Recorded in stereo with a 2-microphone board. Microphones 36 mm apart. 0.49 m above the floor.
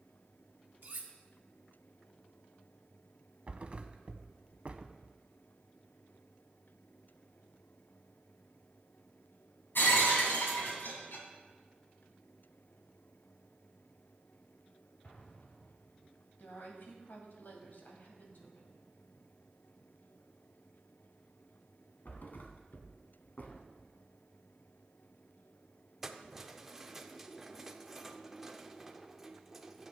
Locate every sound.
0.8 s cutlery clinking: 50° right (ahead or behind), 1.4 m
3.5 s a thud: 35° right (ahead or behind), 0.8 m
9.8 s breaking glass: 80° left, 2 m
15.0 s an explosion: 55° left (ahead or behind), 2 m
16.4 s a woman speaking: 60° left (ahead or behind), 2.5 m
22.1 s a thud: 55° left (ahead or behind), 1.4 m
26.0 s keys jangling: 10° right (ahead or behind), 0.7 m